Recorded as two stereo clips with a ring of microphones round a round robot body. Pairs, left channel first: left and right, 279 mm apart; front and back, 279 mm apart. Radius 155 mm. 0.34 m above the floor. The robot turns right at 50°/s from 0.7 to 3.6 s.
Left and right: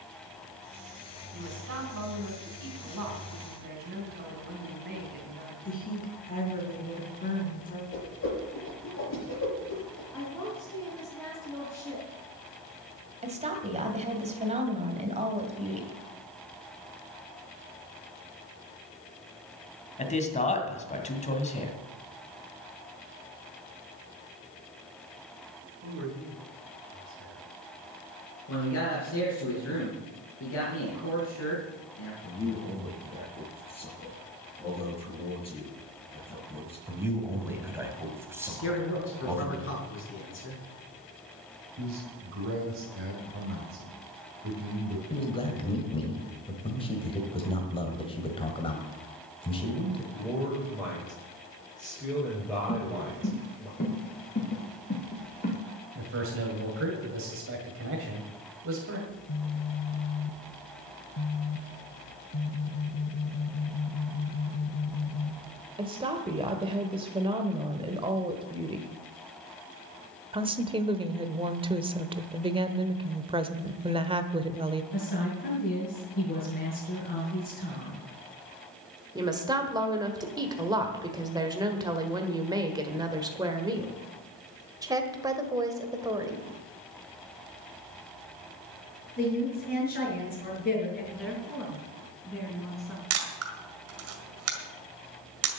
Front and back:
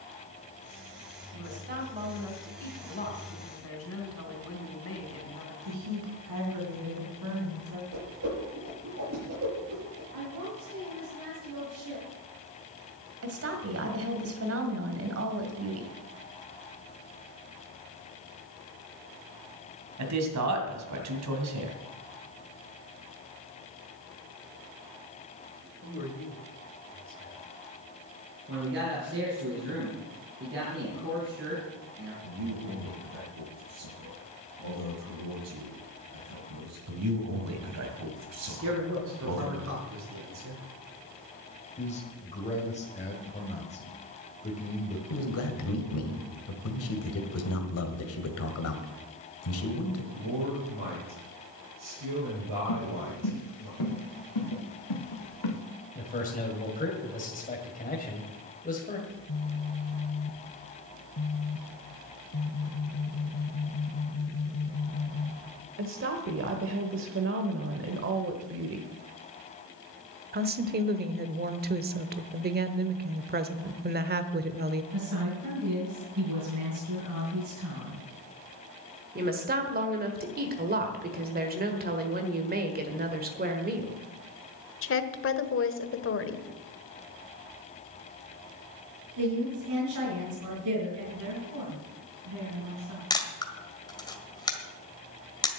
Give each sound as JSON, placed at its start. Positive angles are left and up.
{"t": 1.3, "sound": "a woman speaking", "azimuth_deg": -145, "distance_m": 3.5}
{"t": 5.7, "sound": "a woman speaking", "azimuth_deg": 150, "distance_m": 4.0}
{"t": 7.9, "sound": "a whoosh", "azimuth_deg": 135, "distance_m": 6.0}
{"t": 10.1, "sound": "a woman speaking", "azimuth_deg": 175, "distance_m": 5.5}
{"t": 13.2, "sound": "a woman speaking", "azimuth_deg": -155, "distance_m": 2.5}
{"t": 20.0, "sound": "a man speaking", "azimuth_deg": 155, "distance_m": 2.5}
{"t": 25.8, "sound": "a man speaking", "azimuth_deg": -50, "distance_m": 2.5}
{"t": 28.5, "sound": "a man speaking", "azimuth_deg": 125, "distance_m": 4.5}
{"t": 32.2, "sound": "a man speaking", "azimuth_deg": 160, "distance_m": 6.0}
{"t": 36.9, "sound": "a man speaking", "azimuth_deg": -170, "distance_m": 3.0}
{"t": 38.5, "sound": "a man speaking", "azimuth_deg": 135, "distance_m": 5.0}
{"t": 41.8, "sound": "a man speaking", "azimuth_deg": -60, "distance_m": 2.0}
{"t": 45.1, "sound": "a man speaking", "azimuth_deg": 20, "distance_m": 2.0}
{"t": 50.1, "sound": "a man speaking", "azimuth_deg": -175, "distance_m": 6.5}
{"t": 52.7, "sound": "footsteps", "azimuth_deg": 30, "distance_m": 4.0}
{"t": 56.0, "sound": "a man speaking", "azimuth_deg": -55, "distance_m": 2.0}
{"t": 59.1, "sound": "a phone buzzing", "azimuth_deg": 50, "distance_m": 1.4}
{"t": 65.8, "sound": "a woman speaking", "azimuth_deg": -155, "distance_m": 1.2}
{"t": 70.3, "sound": "a woman speaking", "azimuth_deg": -150, "distance_m": 1.1}
{"t": 74.9, "sound": "a woman speaking", "azimuth_deg": 145, "distance_m": 6.5}
{"t": 79.2, "sound": "a woman speaking", "azimuth_deg": -155, "distance_m": 1.6}
{"t": 84.8, "sound": "a woman speaking", "azimuth_deg": -15, "distance_m": 1.2}
{"t": 89.2, "sound": "a woman speaking", "azimuth_deg": 145, "distance_m": 6.0}
{"t": 91.1, "sound": "a woman speaking", "azimuth_deg": 180, "distance_m": 6.0}
{"t": 93.1, "sound": "a camera shutter", "azimuth_deg": -70, "distance_m": 1.9}